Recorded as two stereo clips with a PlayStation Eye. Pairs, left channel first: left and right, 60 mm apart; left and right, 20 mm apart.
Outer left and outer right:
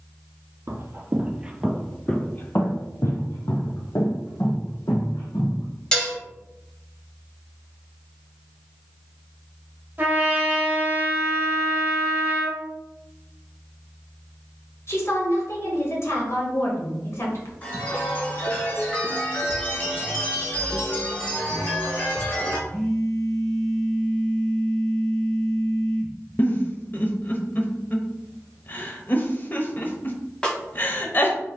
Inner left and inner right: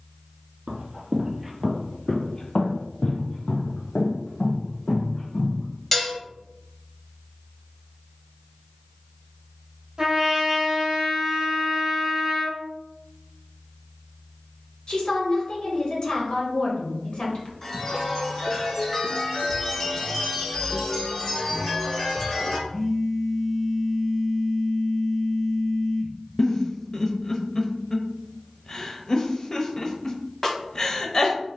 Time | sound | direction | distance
0.7 | footsteps | 45° right (ahead or behind) | 0.8 m
5.9 | dishes clattering | 15° left (ahead or behind) | 1.3 m
10.0 | a trumpet | 30° right (ahead or behind) | 1.3 m
14.9 | a woman speaking | 50° left (ahead or behind) | 1.3 m
17.6 | a chime | 25° left (ahead or behind) | 1.6 m
22.7 | a phone buzzing | 10° left (ahead or behind) | 1.1 m
26.4 | a giggle | 35° left (ahead or behind) | 0.6 m
30.4 | a snare drum | 15° left (ahead or behind) | 1.1 m